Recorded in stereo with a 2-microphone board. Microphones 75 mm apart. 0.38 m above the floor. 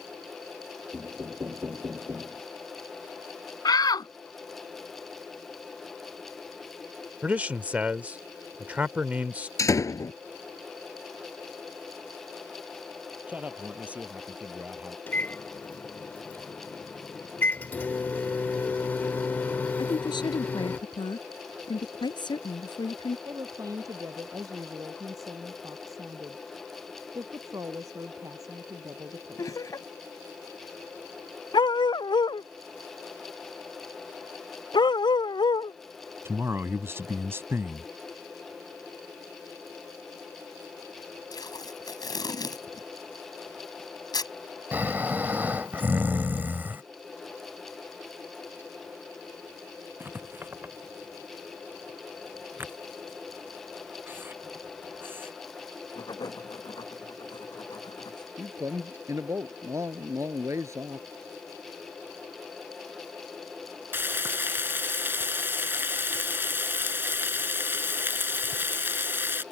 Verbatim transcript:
Tradition says the trapper names... Shut up and let me see if I can figure out how... I think you should inquire, Papa, and be quite certain before you come. They were playing together as usual when seven o'clock sounded. The patrol was heard passing to double the pace. Tomorrow he was to be in Spain. In a boat, long, long ways off.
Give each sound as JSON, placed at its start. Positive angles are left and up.
{"t": 0.9, "sound": "knocking", "side_deg": -30}
{"t": 3.6, "sound": "a shout", "side_deg": 65}
{"t": 7.2, "sound": "a man speaking", "side_deg": -20}
{"t": 9.6, "sound": "a door slam", "side_deg": 45}
{"t": 13.3, "sound": "a man speaking", "side_deg": -20}
{"t": 15.1, "sound": "a microwave", "side_deg": 25}
{"t": 19.8, "sound": "a woman speaking", "side_deg": 80}
{"t": 23.3, "sound": "a woman speaking", "side_deg": -50}
{"t": 29.4, "sound": "laughter", "side_deg": 50}
{"t": 31.5, "sound": "a dog barking", "side_deg": 80}
{"t": 36.2, "sound": "a man speaking", "side_deg": -35}
{"t": 41.3, "sound": "tape being pulled", "side_deg": 60}
{"t": 44.7, "sound": "snoring", "side_deg": -25}
{"t": 50.0, "sound": "writing", "side_deg": -30}
{"t": 56.0, "sound": "writing", "side_deg": 65}
{"t": 58.4, "sound": "a man speaking", "side_deg": -40}
{"t": 63.9, "sound": "frying", "side_deg": -30}